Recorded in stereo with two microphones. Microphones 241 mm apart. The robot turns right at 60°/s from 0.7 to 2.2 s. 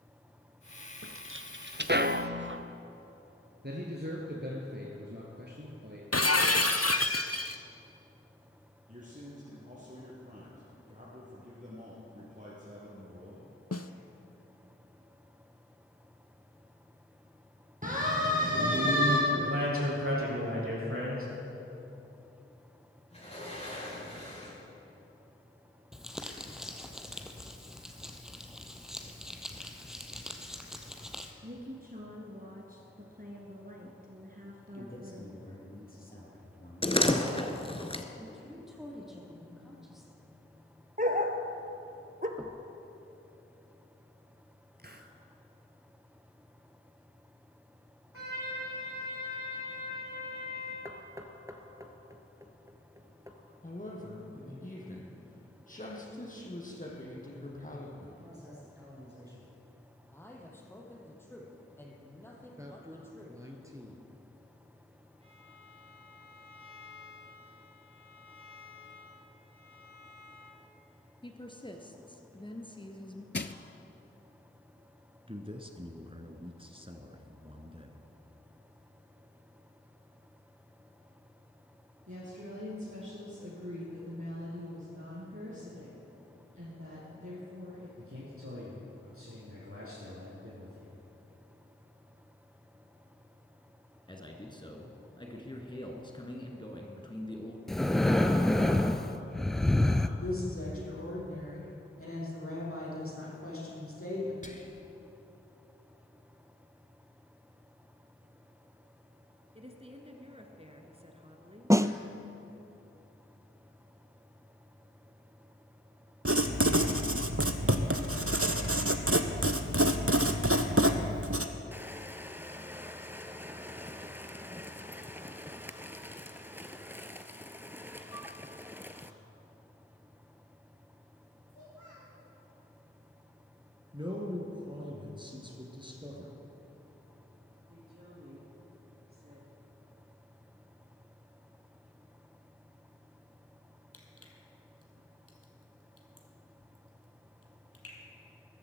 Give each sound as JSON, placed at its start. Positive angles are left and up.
{"t": 1.0, "sound": "footsteps", "side_deg": -65, "distance_m": 1.3}
{"t": 3.6, "sound": "a man speaking", "side_deg": -45, "distance_m": 2.0}
{"t": 6.1, "sound": "breaking glass", "side_deg": 80, "distance_m": 0.8}
{"t": 8.9, "sound": "a man speaking", "side_deg": -30, "distance_m": 3.5}
{"t": 13.7, "sound": "a snare drum", "side_deg": 80, "distance_m": 0.8}
{"t": 17.8, "sound": "a siren", "side_deg": -35, "distance_m": 3.0}
{"t": 19.3, "sound": "a man speaking", "side_deg": -60, "distance_m": 6.0}
{"t": 23.1, "sound": "a sliding door", "side_deg": 25, "distance_m": 6.5}
{"t": 25.9, "sound": "crumpling", "side_deg": 0, "distance_m": 1.3}
{"t": 31.4, "sound": "a woman speaking", "side_deg": -35, "distance_m": 1.5}
{"t": 34.7, "sound": "a man speaking", "side_deg": 35, "distance_m": 3.5}
{"t": 36.8, "sound": "a door slam", "side_deg": 25, "distance_m": 1.0}
{"t": 38.2, "sound": "a woman speaking", "side_deg": 0, "distance_m": 4.5}
{"t": 41.0, "sound": "a dog barking", "side_deg": -35, "distance_m": 1.2}
{"t": 42.4, "sound": "knocking", "side_deg": 0, "distance_m": 0.8}
{"t": 44.8, "sound": "a hiss", "side_deg": -40, "distance_m": 1.2}
{"t": 48.1, "sound": "a trumpet", "side_deg": -65, "distance_m": 7.0}
{"t": 50.9, "sound": "knocking", "side_deg": -15, "distance_m": 1.2}
{"t": 53.6, "sound": "a woman speaking", "side_deg": 35, "distance_m": 3.5}
{"t": 58.2, "sound": "a man speaking", "side_deg": -15, "distance_m": 4.0}
{"t": 60.1, "sound": "a man speaking", "side_deg": 10, "distance_m": 3.0}
{"t": 62.6, "sound": "a man speaking", "side_deg": -15, "distance_m": 1.8}
{"t": 65.2, "sound": "a violin", "side_deg": -25, "distance_m": 3.5}
{"t": 71.2, "sound": "a woman speaking", "side_deg": 20, "distance_m": 1.7}
{"t": 73.3, "sound": "crushing", "side_deg": 45, "distance_m": 0.6}
{"t": 75.3, "sound": "a man speaking", "side_deg": -25, "distance_m": 1.3}
{"t": 82.1, "sound": "a woman speaking", "side_deg": -55, "distance_m": 4.5}
{"t": 88.0, "sound": "a man speaking", "side_deg": -65, "distance_m": 4.0}
{"t": 94.1, "sound": "a man speaking", "side_deg": 20, "distance_m": 1.8}
{"t": 97.7, "sound": "breathing", "side_deg": 0, "distance_m": 0.7}
{"t": 100.2, "sound": "a woman speaking", "side_deg": 65, "distance_m": 5.5}
{"t": 104.4, "sound": "whispering", "side_deg": 30, "distance_m": 1.4}
{"t": 109.5, "sound": "a woman speaking", "side_deg": -25, "distance_m": 1.5}
{"t": 111.7, "sound": "a snare drum", "side_deg": -15, "distance_m": 0.5}
{"t": 116.2, "sound": "writing", "side_deg": -65, "distance_m": 0.9}
{"t": 121.7, "sound": "crushing", "side_deg": -10, "distance_m": 0.7}
{"t": 128.1, "sound": "a flute", "side_deg": 75, "distance_m": 1.1}
{"t": 131.5, "sound": "a child speaking", "side_deg": 80, "distance_m": 6.5}
{"t": 133.9, "sound": "a man speaking", "side_deg": -20, "distance_m": 2.5}
{"t": 137.7, "sound": "a woman speaking", "side_deg": -40, "distance_m": 5.5}
{"t": 143.9, "sound": "crushing", "side_deg": 70, "distance_m": 2.0}